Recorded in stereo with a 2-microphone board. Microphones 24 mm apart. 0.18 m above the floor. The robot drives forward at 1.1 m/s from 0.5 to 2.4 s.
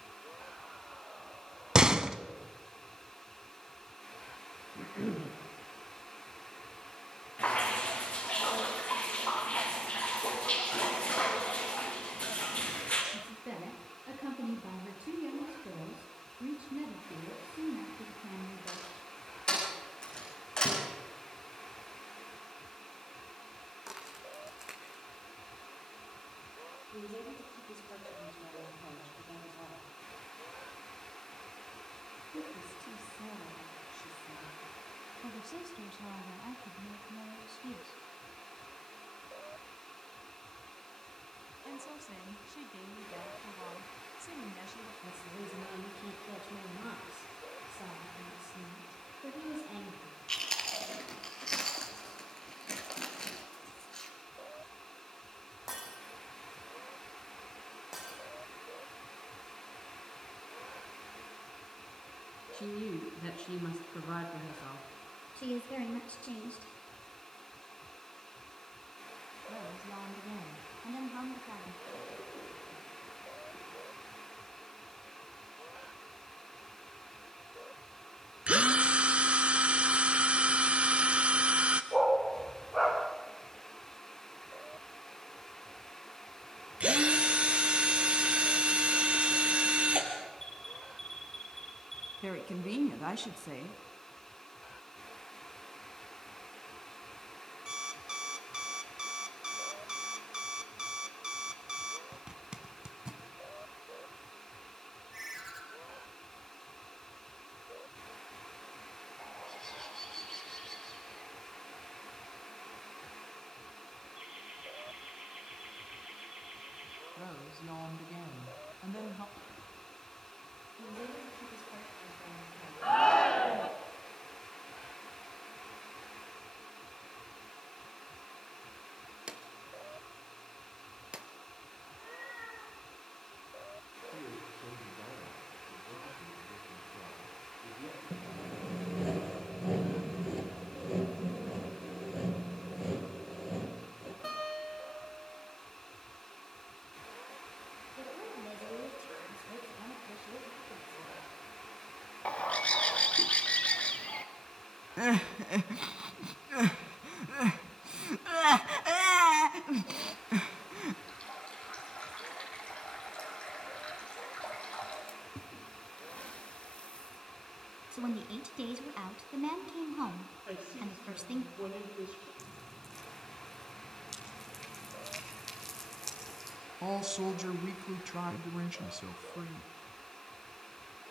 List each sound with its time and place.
1.8 s a door slam: 30° right (ahead or behind), 0.8 m; by 2.2 s 25° right (ahead or behind), 0.9 m
4.8 s a cough: 60° left (ahead or behind), 2.5 m
7.4 s dripping: 80° left, 4 m
13.1 s a woman speaking: 65° right (ahead or behind), 3 m
18.7 s a door slam: 40° left (ahead or behind), 8.5 m
23.9 s a crack: 20° right (ahead or behind), 3.5 m
26.9 s a woman speaking: 40° left (ahead or behind), 5 m
32.3 s a woman speaking: 20° left (ahead or behind), 5 m
35.2 s a woman speaking: 20° left (ahead or behind), 1.3 m
41.6 s a woman speaking: centre (ahead or behind), 1.6 m
45.0 s a woman speaking: 35° right (ahead or behind), 5 m
50.3 s chewing: 25° left (ahead or behind), 2.5 m
55.7 s breaking glass: 15° right (ahead or behind), 5.5 m
62.5 s a woman speaking: 40° left (ahead or behind), 2.5 m
65.3 s a woman speaking: 70° left (ahead or behind), 3.5 m
69.5 s a woman speaking: 40° right (ahead or behind), 1.5 m
71.8 s a cough: 65° left (ahead or behind), 4 m
78.5 s a drill: 55° right (ahead or behind), 0.9 m
81.9 s a dog barking: 5° left (ahead or behind), 6 m
86.8 s a drill: 60° right (ahead or behind), 2.5 m
90.4 s an alarm: 20° left (ahead or behind), 7.5 m
92.2 s a woman speaking: 15° left (ahead or behind), 1.2 m
97.7 s an alarm clock: 30° right (ahead or behind), 0.9 m
102.1 s a zipper: 35° right (ahead or behind), 1.5 m
105.1 s a ringtone: 20° right (ahead or behind), 3.5 m
109.2 s a bird: 20° left (ahead or behind), 3.5 m
114.2 s laughter: 55° right (ahead or behind), 3.5 m
117.2 s a woman speaking: 35° left (ahead or behind), 1.5 m
119.4 s whispering: 60° left (ahead or behind), 4.5 m
120.8 s a woman speaking: 35° right (ahead or behind), 7 m
122.8 s a shout: 30° left (ahead or behind), 2.0 m
129.3 s a drawer: 45° right (ahead or behind), 1.4 m
131.9 s a cat meowing: 5° right (ahead or behind), 9 m
134.1 s a man speaking: 5° right (ahead or behind), 5 m
138.1 s sawing: 5° right (ahead or behind), 2 m
144.2 s a guitar: 5° left (ahead or behind), 9 m
148.0 s a woman speaking: 75° right (ahead or behind), 6.5 m
152.2 s a bird: 65° left (ahead or behind), 1.0 m
155.0 s crying: 35° right (ahead or behind), 0.5 m
161.1 s a running tap: 55° left (ahead or behind), 5 m
165.1 s a splash: 60° left (ahead or behind), 1.7 m
167.9 s a woman speaking: 40° right (ahead or behind), 1.3 m
170.5 s a woman speaking: 80° right, 9 m
172.4 s dripping: 15° left (ahead or behind), 3.5 m
176.8 s a man speaking: 15° right (ahead or behind), 1.2 m